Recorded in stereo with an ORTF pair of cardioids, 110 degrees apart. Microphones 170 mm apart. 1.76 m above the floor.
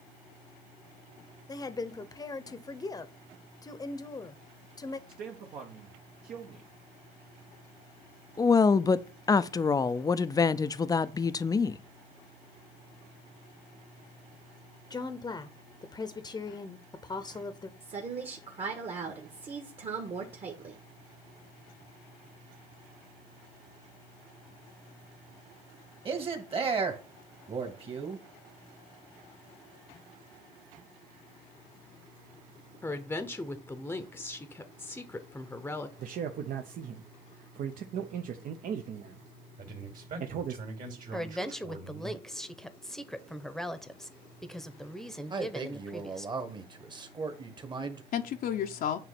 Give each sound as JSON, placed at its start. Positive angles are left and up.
{"t": 1.5, "sound": "a woman speaking", "azimuth_deg": 20, "distance_m": 0.9}
{"t": 5.1, "sound": "a man speaking", "azimuth_deg": -65, "distance_m": 1.5}
{"t": 8.4, "sound": "a woman speaking", "azimuth_deg": 20, "distance_m": 0.5}
{"t": 14.9, "sound": "a woman speaking", "azimuth_deg": 20, "distance_m": 0.9}
{"t": 17.8, "sound": "a woman speaking", "azimuth_deg": -40, "distance_m": 1.6}
{"t": 26.1, "sound": "a man speaking", "azimuth_deg": -35, "distance_m": 1.8}
{"t": 32.8, "sound": "a woman speaking", "azimuth_deg": 10, "distance_m": 0.8}
{"t": 36.0, "sound": "a man speaking", "azimuth_deg": -55, "distance_m": 0.9}
{"t": 39.6, "sound": "a man speaking", "azimuth_deg": -55, "distance_m": 3.0}
{"t": 41.1, "sound": "a woman speaking", "azimuth_deg": 0, "distance_m": 1.0}
{"t": 45.3, "sound": "a man speaking", "azimuth_deg": -25, "distance_m": 1.4}
{"t": 48.1, "sound": "a woman speaking", "azimuth_deg": 60, "distance_m": 0.8}